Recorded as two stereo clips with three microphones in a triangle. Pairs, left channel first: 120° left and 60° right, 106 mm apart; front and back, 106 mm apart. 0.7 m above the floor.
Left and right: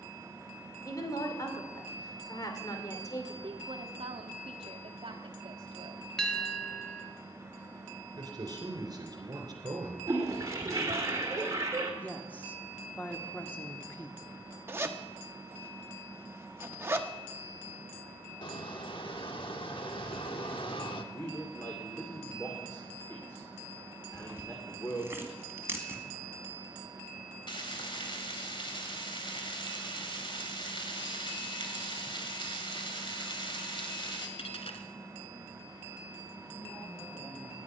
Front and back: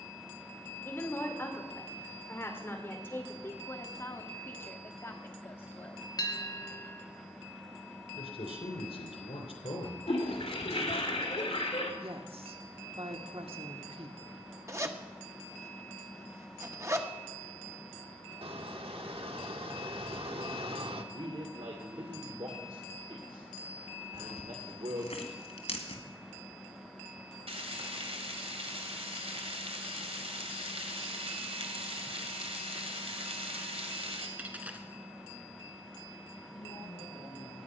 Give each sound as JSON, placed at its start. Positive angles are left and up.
{"t": 0.8, "sound": "a woman speaking", "azimuth_deg": 70, "distance_m": 2.0}
{"t": 3.4, "sound": "a woman speaking", "azimuth_deg": -55, "distance_m": 1.1}
{"t": 6.2, "sound": "a bell", "azimuth_deg": 40, "distance_m": 1.6}
{"t": 8.2, "sound": "a man speaking", "azimuth_deg": -10, "distance_m": 3.0}
{"t": 10.1, "sound": "a toilet flushing", "azimuth_deg": -5, "distance_m": 2.0}
{"t": 12.0, "sound": "a woman speaking", "azimuth_deg": -170, "distance_m": 1.3}
{"t": 14.7, "sound": "a zipper", "azimuth_deg": -125, "distance_m": 1.0}
{"t": 18.4, "sound": "a squeak", "azimuth_deg": 155, "distance_m": 1.2}
{"t": 21.1, "sound": "a man speaking", "azimuth_deg": -175, "distance_m": 1.9}
{"t": 24.1, "sound": "tearing paper", "azimuth_deg": 5, "distance_m": 2.0}
{"t": 27.5, "sound": "frying", "azimuth_deg": 160, "distance_m": 2.0}
{"t": 34.4, "sound": "a dropped coin", "azimuth_deg": 105, "distance_m": 1.5}
{"t": 36.5, "sound": "a woman speaking", "azimuth_deg": 45, "distance_m": 6.5}